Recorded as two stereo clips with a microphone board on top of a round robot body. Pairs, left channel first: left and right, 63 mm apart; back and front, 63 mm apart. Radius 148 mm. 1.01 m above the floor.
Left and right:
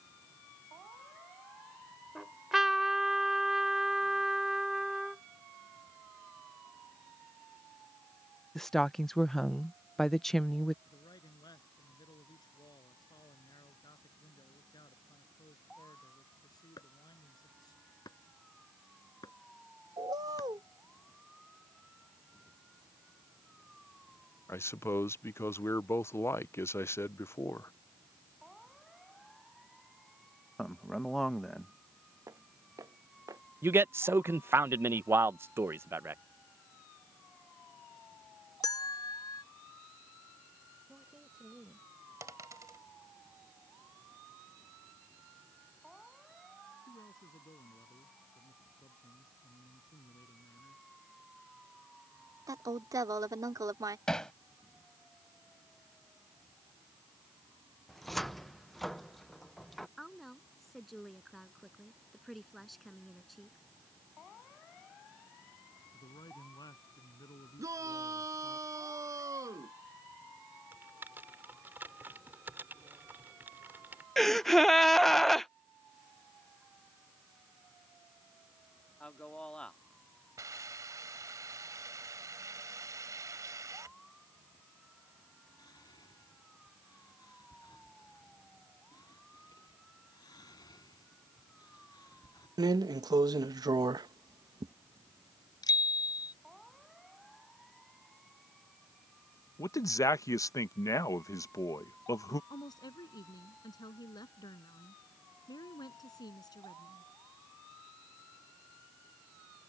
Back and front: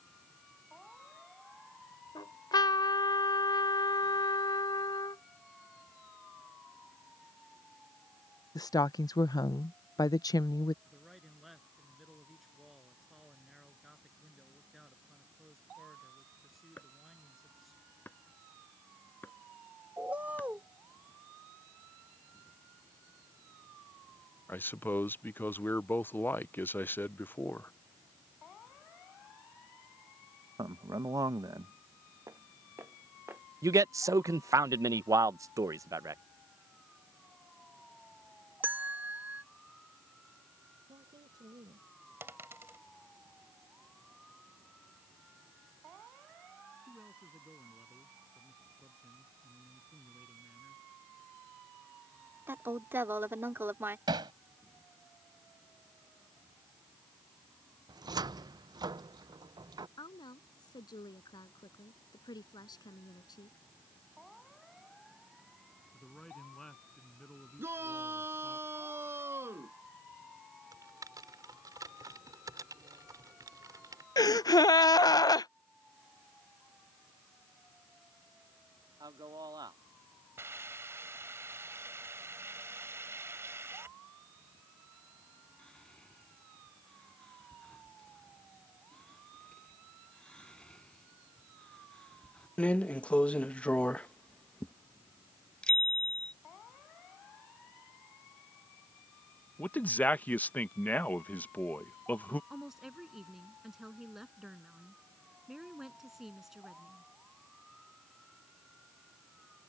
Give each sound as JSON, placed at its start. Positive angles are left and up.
{"t": 2.1, "sound": "a trumpet", "azimuth_deg": -175}
{"t": 8.6, "sound": "a woman speaking", "azimuth_deg": 175}
{"t": 10.8, "sound": "a man speaking", "azimuth_deg": 90}
{"t": 16.8, "sound": "chopping", "azimuth_deg": 115}
{"t": 20.0, "sound": "a bird", "azimuth_deg": -65}
{"t": 24.5, "sound": "a man speaking", "azimuth_deg": 130}
{"t": 30.6, "sound": "a man speaking", "azimuth_deg": 5}
{"t": 32.3, "sound": "footsteps", "azimuth_deg": -45}
{"t": 33.6, "sound": "a man speaking", "azimuth_deg": -35}
{"t": 38.6, "sound": "a bell", "azimuth_deg": 65}
{"t": 40.9, "sound": "a woman speaking", "azimuth_deg": -15}
{"t": 42.2, "sound": "a dropped coin", "azimuth_deg": -50}
{"t": 46.9, "sound": "a man speaking", "azimuth_deg": 70}
{"t": 52.5, "sound": "a woman speaking", "azimuth_deg": -55}
{"t": 54.1, "sound": "hammering", "azimuth_deg": 10}
{"t": 57.9, "sound": "a cupboard door", "azimuth_deg": 5}
{"t": 60.0, "sound": "a woman speaking", "azimuth_deg": 180}
{"t": 65.9, "sound": "a man speaking", "azimuth_deg": 100}
{"t": 67.6, "sound": "a shout", "azimuth_deg": -50}
{"t": 70.7, "sound": "typing on a keyboard", "azimuth_deg": -30}
{"t": 74.2, "sound": "a gasp", "azimuth_deg": 175}
{"t": 79.0, "sound": "a man speaking", "azimuth_deg": 15}
{"t": 80.4, "sound": "a hiss", "azimuth_deg": -50}
{"t": 85.6, "sound": "whispering", "azimuth_deg": 105}
{"t": 92.6, "sound": "a drawer", "azimuth_deg": -105}
{"t": 95.6, "sound": "a bicycle bell", "azimuth_deg": 105}
{"t": 99.6, "sound": "a man speaking", "azimuth_deg": 120}
{"t": 102.5, "sound": "a woman speaking", "azimuth_deg": 85}